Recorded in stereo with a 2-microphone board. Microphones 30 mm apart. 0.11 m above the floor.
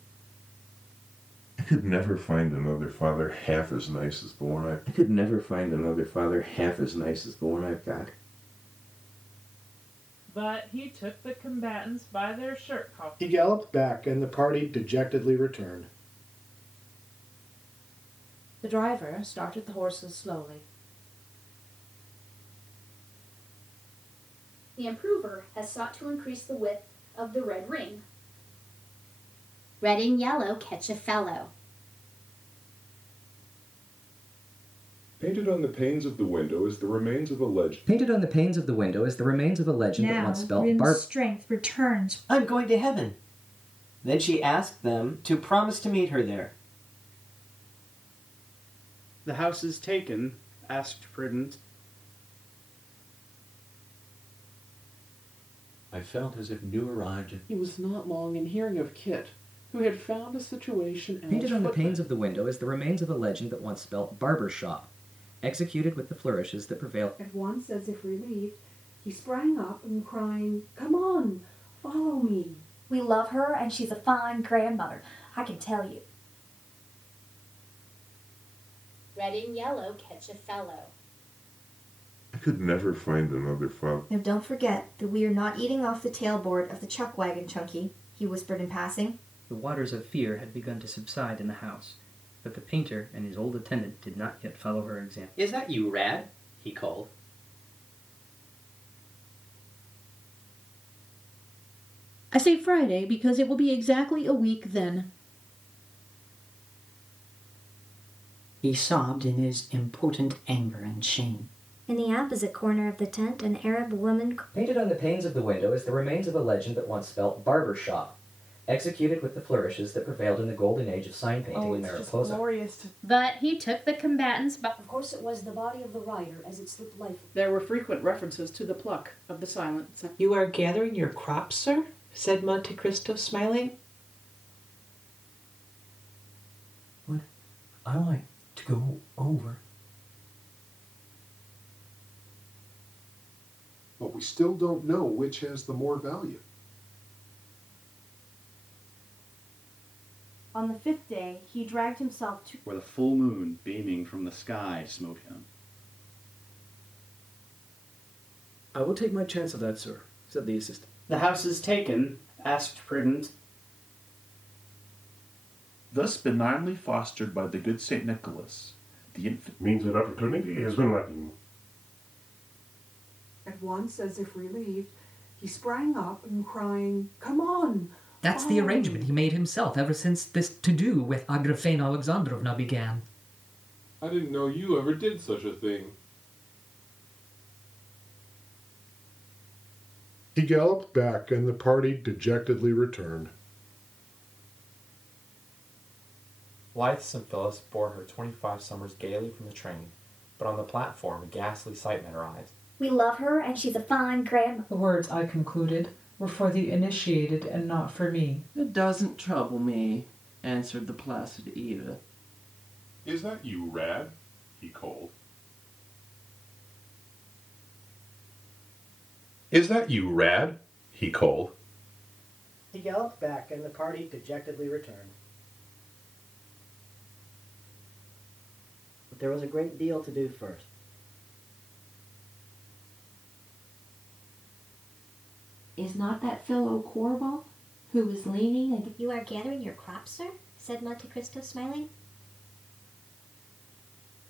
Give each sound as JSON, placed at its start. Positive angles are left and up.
{"t": 1.6, "sound": "a man speaking", "side_deg": 20, "distance_m": 2.0}
{"t": 4.9, "sound": "a man speaking", "side_deg": 30, "distance_m": 4.5}
{"t": 10.3, "sound": "a woman speaking", "side_deg": 30, "distance_m": 6.0}
{"t": 13.2, "sound": "a man speaking", "side_deg": 50, "distance_m": 2.5}
{"t": 18.6, "sound": "a woman speaking", "side_deg": 25, "distance_m": 3.5}
{"t": 24.8, "sound": "a woman speaking", "side_deg": 55, "distance_m": 4.0}
{"t": 29.8, "sound": "a woman speaking", "side_deg": 40, "distance_m": 1.5}
{"t": 35.2, "sound": "a man speaking", "side_deg": 40, "distance_m": 2.5}
{"t": 37.9, "sound": "a man speaking", "side_deg": -15, "distance_m": 1.2}
{"t": 40.0, "sound": "a woman speaking", "side_deg": -30, "distance_m": 1.8}
{"t": 42.3, "sound": "a man speaking", "side_deg": 35, "distance_m": 3.5}
{"t": 49.3, "sound": "a man speaking", "side_deg": 30, "distance_m": 1.3}
{"t": 55.9, "sound": "a man speaking", "side_deg": 50, "distance_m": 3.5}
{"t": 57.5, "sound": "a woman speaking", "side_deg": 55, "distance_m": 2.0}
{"t": 61.3, "sound": "a man speaking", "side_deg": -25, "distance_m": 1.1}
{"t": 67.2, "sound": "a woman speaking", "side_deg": 50, "distance_m": 2.0}
{"t": 72.9, "sound": "a woman speaking", "side_deg": 35, "distance_m": 3.0}
{"t": 79.2, "sound": "a woman speaking", "side_deg": 25, "distance_m": 2.5}
{"t": 82.3, "sound": "a man speaking", "side_deg": 25, "distance_m": 1.4}
{"t": 84.1, "sound": "a woman speaking", "side_deg": 30, "distance_m": 3.5}
{"t": 89.5, "sound": "a man speaking", "side_deg": -20, "distance_m": 1.2}
{"t": 95.4, "sound": "a man speaking", "side_deg": 40, "distance_m": 2.0}
{"t": 102.3, "sound": "a woman speaking", "side_deg": 25, "distance_m": 1.2}
{"t": 108.6, "sound": "a man speaking", "side_deg": 35, "distance_m": 2.0}
{"t": 111.9, "sound": "a woman speaking", "side_deg": 0, "distance_m": 1.2}
{"t": 114.5, "sound": "a man speaking", "side_deg": 45, "distance_m": 4.5}
{"t": 121.5, "sound": "a woman speaking", "side_deg": 40, "distance_m": 6.0}
{"t": 123.0, "sound": "a woman speaking", "side_deg": 15, "distance_m": 1.6}
{"t": 124.8, "sound": "a woman speaking", "side_deg": 45, "distance_m": 5.0}
{"t": 127.3, "sound": "a woman speaking", "side_deg": 50, "distance_m": 1.7}
{"t": 130.2, "sound": "a woman speaking", "side_deg": 40, "distance_m": 2.0}
{"t": 137.1, "sound": "a man speaking", "side_deg": 45, "distance_m": 4.5}
{"t": 144.0, "sound": "a man speaking", "side_deg": 60, "distance_m": 3.0}
{"t": 150.5, "sound": "a woman speaking", "side_deg": 60, "distance_m": 3.0}
{"t": 152.7, "sound": "a man speaking", "side_deg": 40, "distance_m": 1.5}
{"t": 158.7, "sound": "a man speaking", "side_deg": 0, "distance_m": 1.4}
{"t": 161.1, "sound": "a man speaking", "side_deg": 40, "distance_m": 4.0}
{"t": 165.9, "sound": "a man speaking", "side_deg": 35, "distance_m": 1.8}
{"t": 169.6, "sound": "a man speaking", "side_deg": 35, "distance_m": 4.5}
{"t": 173.5, "sound": "a woman speaking", "side_deg": 50, "distance_m": 4.0}
{"t": 178.2, "sound": "a man speaking", "side_deg": 0, "distance_m": 1.2}
{"t": 184.0, "sound": "a man speaking", "side_deg": 60, "distance_m": 3.0}
{"t": 190.4, "sound": "a man speaking", "side_deg": 25, "distance_m": 1.2}
{"t": 196.8, "sound": "a man speaking", "side_deg": 35, "distance_m": 2.5}
{"t": 202.8, "sound": "a woman speaking", "side_deg": 55, "distance_m": 3.0}
{"t": 204.7, "sound": "a woman speaking", "side_deg": 60, "distance_m": 3.0}
{"t": 208.6, "sound": "a woman speaking", "side_deg": -15, "distance_m": 1.6}
{"t": 213.1, "sound": "a man speaking", "side_deg": 40, "distance_m": 4.0}
{"t": 219.5, "sound": "a man speaking", "side_deg": 20, "distance_m": 1.4}
{"t": 222.7, "sound": "a man speaking", "side_deg": 45, "distance_m": 4.5}
{"t": 229.1, "sound": "a man speaking", "side_deg": 0, "distance_m": 1.9}
{"t": 235.8, "sound": "a woman speaking", "side_deg": 60, "distance_m": 3.0}
{"t": 239.0, "sound": "a woman speaking", "side_deg": 30, "distance_m": 3.5}